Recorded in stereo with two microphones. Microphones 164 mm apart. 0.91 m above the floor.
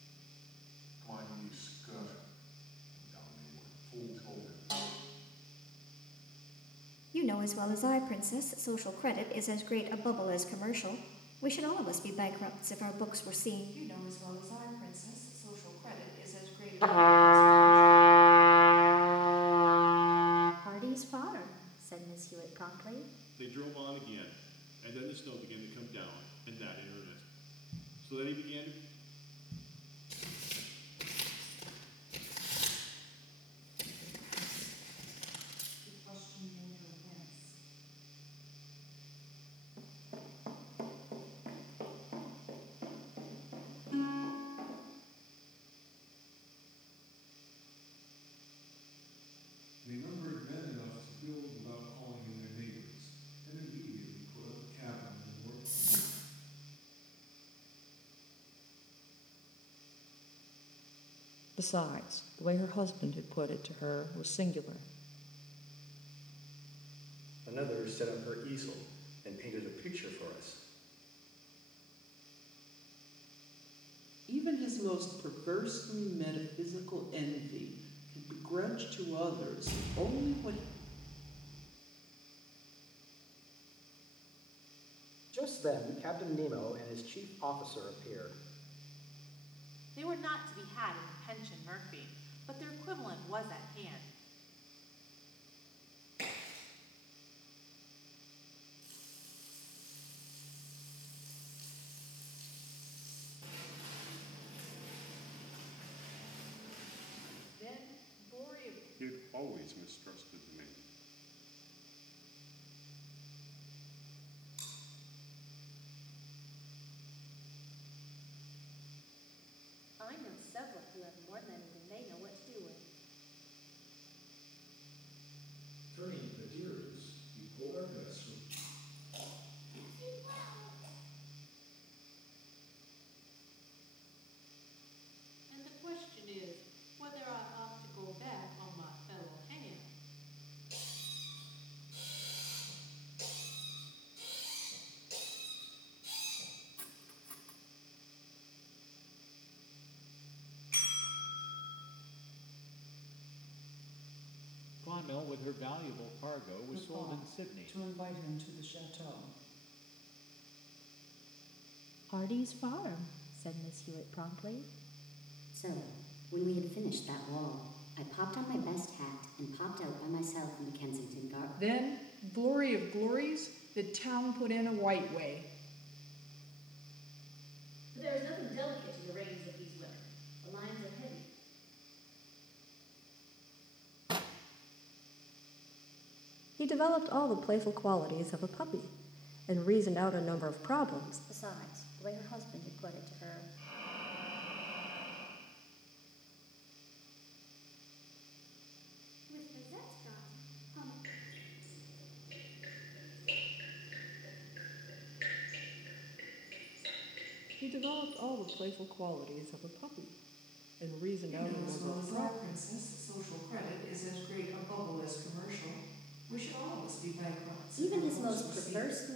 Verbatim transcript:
kleine skirt. Down full coat. You know as well as I, Princess, social credit is as great a bubble as commercial. We should all of us be bankrupts if our books were seen. You know as well as I, Princess, social credit is as great a bubble as commercial. Party's fodder, said Miss Hewitt promptly. They drove on again, and then the snow began to come down, and that in earnest. So then he began to... They numbered men enough to build without calling in their neighbors, and immediately put up a cabin in the north. Besides, the way her husband had put it to her was singular. Another set up her easel and painted a picture for us. Even his most perversely metaphysical envy can begrudge to others only what... Just then, Captain Nemo and his chief officer appeared. They were not to be had in Pension Murphy, but their equivalent was at hand. Then, Boreal... He had always mistrusted the man. I know several who have more than anything they know what to do with. Turning to the materials, we pulled our guts from... And the question is whether I ought to go back on my fellow hand. Clonmel, with her valuable cargo, was sold in Sydney. To invite him to the chateau. Hardy's farm, said Miss Hewitt promptly. So, when we had finished that wall, I popped on my best hat and popped out by myself in the Kensington Garden. Then, glory of glories, the town put in a white way. But there is nothing delicate in the reins of these women. The lines are heavy. He developed all the playful qualities of a puppy and reasoned out a number of problems. Besides, the way her husband had put it to her. With Cosette's gone, um, he developed all the playful qualities of a puppy and reasoned out a number of problems. Princess, social credit is as great a bubble as commercial. We should all of us be bankrupts. Even his most perverse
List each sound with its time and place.
1.0 s a man speaking: 5° right (ahead or behind), 6.5 m
4.7 s a snare drum: 30° right (ahead or behind), 5.5 m
7.1 s a woman speaking: 60° left (ahead or behind), 1.1 m
13.7 s a woman speaking: 50° right (ahead or behind), 6 m
16.8 s a trumpet: 30° left (ahead or behind), 0.8 m
20.6 s a woman speaking: 15° right (ahead or behind), 1.7 m
23.4 s a man speaking: 45° right (ahead or behind), 2 m
27.7 s a thud: 65° right (ahead or behind), 3.5 m
30.1 s tearing paper: 40° left (ahead or behind), 2.5 m
35.9 s a woman speaking: 85° right, 8 m
39.8 s running footsteps: 55° right (ahead or behind), 1.9 m; by 44.8 s 75° right (ahead or behind), 7.5 m
43.9 s a guitar: 60° right (ahead or behind), 7.5 m
49.8 s a man speaking: 85° right, 6 m
55.6 s a whoosh: 55° right (ahead or behind), 2.5 m
61.6 s a woman speaking: 45° left (ahead or behind), 0.6 m
67.5 s a man speaking: 65° right (ahead or behind), 3 m
74.3 s a woman speaking: 40° right (ahead or behind), 2.5 m
79.7 s an explosion: 50° right (ahead or behind), 2 m
85.3 s a man speaking: 5° left (ahead or behind), 2.5 m
90.0 s a woman speaking: 5° right (ahead or behind), 2 m
96.2 s a crack: 70° right (ahead or behind), 8.5 m
98.8 s frying: 70° right (ahead or behind), 7.5 m
103.4 s footsteps: 30° right (ahead or behind), 3.5 m; by 107.5 s 55° right (ahead or behind), 5 m
107.6 s a woman speaking: 15° left (ahead or behind), 3.5 m
109.0 s a man speaking: 75° right (ahead or behind), 1.4 m
114.6 s chewing: 80° right, 7.5 m
120.0 s a woman speaking: 10° right (ahead or behind), 2.5 m
125.9 s a man speaking: 80° right, 8.5 m
128.5 s chewing: 65° right (ahead or behind), 4 m
129.9 s a child speaking: 75° right (ahead or behind), 5 m
135.5 s a woman speaking: 55° right (ahead or behind), 2.5 m
140.7 s a squeak: 75° right (ahead or behind), 8 m
146.8 s cutlery clinking: 10° left (ahead or behind), 1.6 m
150.7 s a bell: 80° right, 3.5 m
154.8 s a man speaking: 40° left (ahead or behind), 0.8 m
156.7 s a woman speaking: 40° right (ahead or behind), 3.5 m
162.1 s a woman speaking: 40° left (ahead or behind), 0.5 m
165.5 s a woman speaking: 60° left (ahead or behind), 2 m
171.6 s a woman speaking: 65° right (ahead or behind), 1.1 m
177.9 s a woman speaking: 75° right (ahead or behind), 9 m
184.1 s knocking: 30° right (ahead or behind), 0.6 m
186.6 s a woman speaking: 15° left (ahead or behind), 0.8 m
191.3 s a woman speaking: 20° left (ahead or behind), 1.7 m
193.6 s breathing: 5° right (ahead or behind), 5 m
199.3 s a woman speaking: 75° right (ahead or behind), 3 m
201.0 s dripping: 85° right, 9.5 m
207.6 s a woman speaking: 50° right (ahead or behind), 0.9 m
211.3 s a woman speaking: 85° right, 9 m
217.8 s a woman speaking: 35° right (ahead or behind), 2.5 m